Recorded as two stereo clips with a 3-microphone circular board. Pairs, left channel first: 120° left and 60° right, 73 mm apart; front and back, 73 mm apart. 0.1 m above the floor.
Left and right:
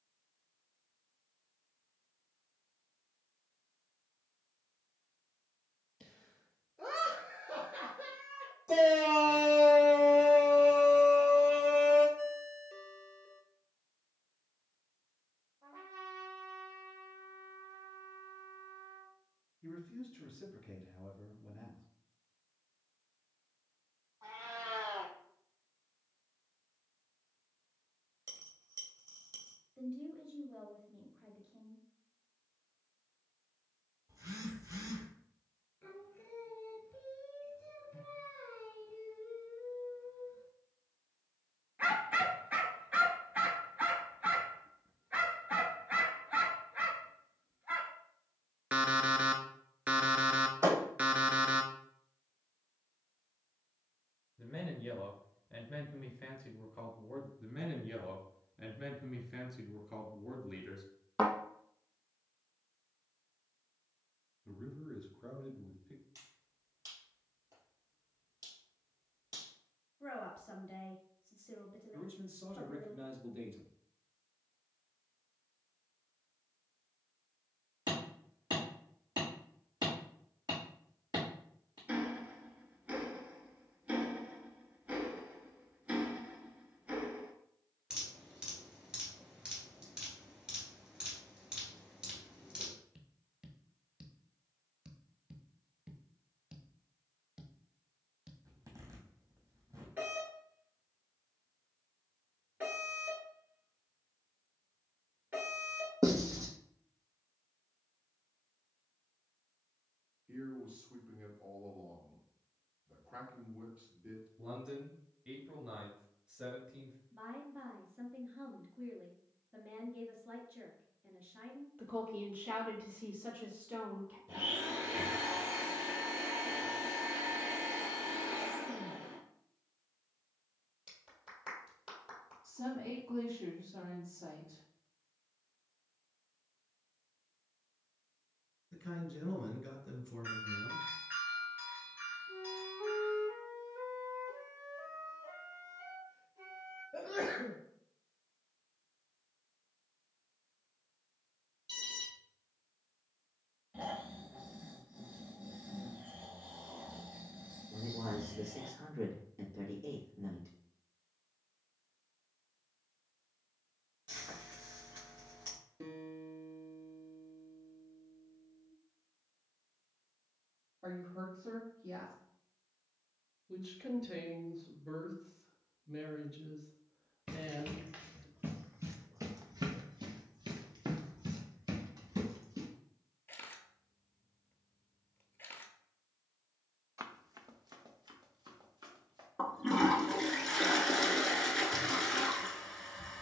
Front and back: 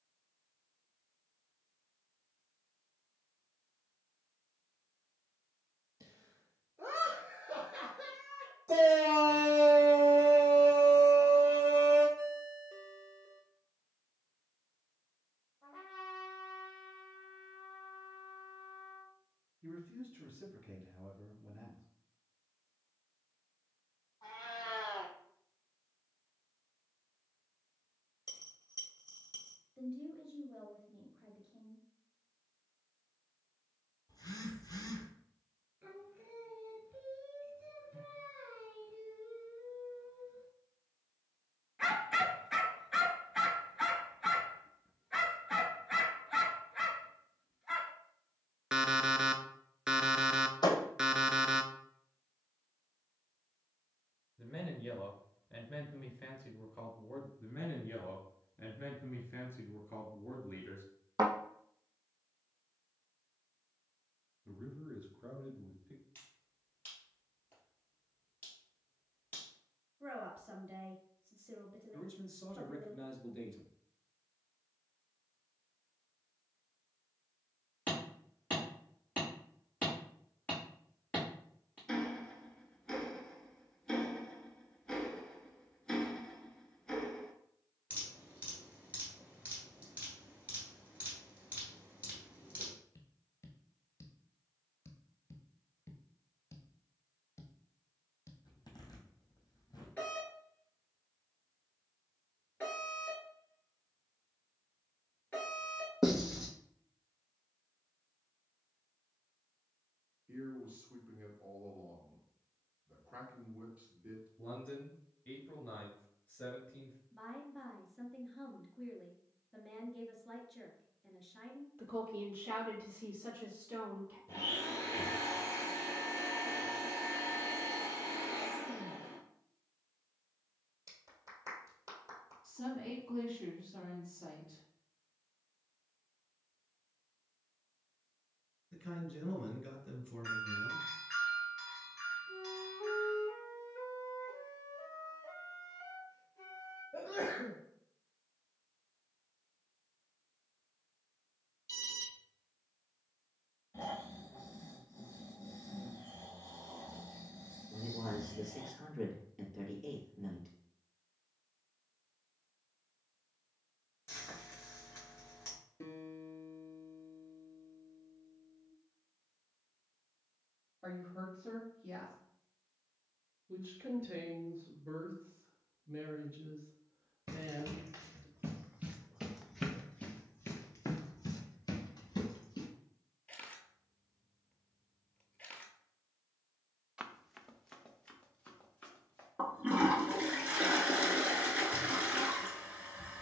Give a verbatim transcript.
He refused to reciprocate, however, when asked. The men in yellow, and men whom he fancied were called ward the men in yellow, and men whom he fancied were called ward leaders. The river is crowded with pig. Grow up someday, said Cyril bitterly. The Richmond sought a recognisable datum. Fear was sweeping it all along. The cracking whips bit. London, April ninth, seventeenth. By and by something hummed queerly. The man gave a slight jerk, and a shiny... The Colchians shouted to see such a stone... Some eight glaciers are in sight. The kind gentleman got them for me, ma'am. When it was the six hundred thirty-eighth night. Are you hurt, sir? He asked. Which contains births, marriages, and...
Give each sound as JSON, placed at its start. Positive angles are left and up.
{"t": 6.0, "sound": "laughter", "azimuth_deg": -155, "distance_m": 1.8}
{"t": 8.7, "sound": "a shout", "azimuth_deg": -135, "distance_m": 1.8}
{"t": 12.2, "sound": "a ringtone", "azimuth_deg": -165, "distance_m": 1.0}
{"t": 15.6, "sound": "a trumpet", "azimuth_deg": -90, "distance_m": 2.5}
{"t": 19.6, "sound": "a man speaking", "azimuth_deg": -170, "distance_m": 1.8}
{"t": 24.2, "sound": "a cat meowing", "azimuth_deg": -25, "distance_m": 1.9}
{"t": 28.3, "sound": "a dropped coin", "azimuth_deg": -25, "distance_m": 1.5}
{"t": 29.8, "sound": "a woman speaking", "azimuth_deg": -120, "distance_m": 1.9}
{"t": 34.1, "sound": "a phone buzzing", "azimuth_deg": -25, "distance_m": 1.0}
{"t": 35.8, "sound": "singing", "azimuth_deg": 150, "distance_m": 1.4}
{"t": 41.8, "sound": "a dog barking", "azimuth_deg": -100, "distance_m": 0.6}
{"t": 48.7, "sound": "an alarm clock", "azimuth_deg": -110, "distance_m": 0.5}
{"t": 50.6, "sound": "a thud", "azimuth_deg": -10, "distance_m": 1.0}
{"t": 54.4, "sound": "a man speaking", "azimuth_deg": 65, "distance_m": 1.1}
{"t": 57.4, "sound": "a man speaking", "azimuth_deg": 25, "distance_m": 1.2}
{"t": 61.2, "sound": "a thud", "azimuth_deg": -160, "distance_m": 1.4}
{"t": 64.5, "sound": "a man speaking", "azimuth_deg": -165, "distance_m": 1.3}
{"t": 66.2, "sound": "a finger snap", "azimuth_deg": -60, "distance_m": 2.0}
{"t": 70.0, "sound": "a woman speaking", "azimuth_deg": 155, "distance_m": 1.1}
{"t": 71.9, "sound": "a man speaking", "azimuth_deg": -65, "distance_m": 1.2}
{"t": 77.9, "sound": "hammering", "azimuth_deg": -70, "distance_m": 2.5}
{"t": 81.9, "sound": "ticking", "azimuth_deg": -65, "distance_m": 0.7}
{"t": 87.9, "sound": "dripping", "azimuth_deg": -130, "distance_m": 1.8}
{"t": 93.0, "sound": "tapping", "azimuth_deg": 10, "distance_m": 1.0}
{"t": 98.5, "sound": "a zipper", "azimuth_deg": -25, "distance_m": 1.5}
{"t": 100.0, "sound": "a doorbell", "azimuth_deg": -45, "distance_m": 1.9}
{"t": 106.0, "sound": "writing", "azimuth_deg": -95, "distance_m": 1.7}
{"t": 110.3, "sound": "a man speaking", "azimuth_deg": -120, "distance_m": 1.5}
{"t": 114.4, "sound": "a man speaking", "azimuth_deg": -10, "distance_m": 1.6}
{"t": 117.1, "sound": "a woman speaking", "azimuth_deg": -85, "distance_m": 1.6}
{"t": 121.8, "sound": "a woman speaking", "azimuth_deg": -125, "distance_m": 1.8}
{"t": 124.3, "sound": "a blender", "azimuth_deg": -35, "distance_m": 1.6}
{"t": 130.9, "sound": "a clap", "azimuth_deg": -135, "distance_m": 1.9}
{"t": 132.4, "sound": "a woman speaking", "azimuth_deg": -85, "distance_m": 2.5}
{"t": 138.7, "sound": "a man speaking", "azimuth_deg": 65, "distance_m": 1.6}
{"t": 140.2, "sound": "a doorbell", "azimuth_deg": -85, "distance_m": 2.0}
{"t": 142.3, "sound": "a flute", "azimuth_deg": -35, "distance_m": 2.0}
{"t": 146.9, "sound": "a sneeze", "azimuth_deg": 40, "distance_m": 1.1}
{"t": 151.7, "sound": "an alarm", "azimuth_deg": -40, "distance_m": 1.7}
{"t": 153.7, "sound": "snoring", "azimuth_deg": -15, "distance_m": 1.4}
{"t": 157.7, "sound": "a man speaking", "azimuth_deg": -95, "distance_m": 1.9}
{"t": 164.1, "sound": "frying", "azimuth_deg": -55, "distance_m": 2.0}
{"t": 165.8, "sound": "a guitar", "azimuth_deg": -35, "distance_m": 0.9}
{"t": 170.8, "sound": "a woman speaking", "azimuth_deg": -90, "distance_m": 2.5}
{"t": 173.5, "sound": "a woman speaking", "azimuth_deg": -145, "distance_m": 1.3}
{"t": 177.3, "sound": "running footsteps", "azimuth_deg": -140, "distance_m": 1.8}
{"t": 183.3, "sound": "a camera shutter", "azimuth_deg": 70, "distance_m": 0.6}
{"t": 187.0, "sound": "running footsteps", "azimuth_deg": -105, "distance_m": 0.6}
{"t": 189.4, "sound": "a toilet flushing", "azimuth_deg": -165, "distance_m": 0.9}